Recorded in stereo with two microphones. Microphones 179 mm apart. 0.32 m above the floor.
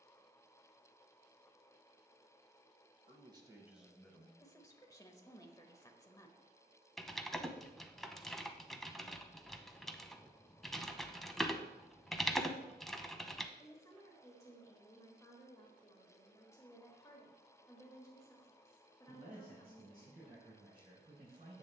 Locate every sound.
3.1 s a man speaking: 35° right (ahead or behind), 1.5 m; by 4.3 s 15° left (ahead or behind), 1.8 m
4.4 s a woman speaking: 20° left (ahead or behind), 1.0 m
7.0 s typing on a keyboard: centre (ahead or behind), 0.6 m
13.6 s a woman speaking: 15° left (ahead or behind), 1.4 m
19.1 s a man speaking: 40° right (ahead or behind), 3 m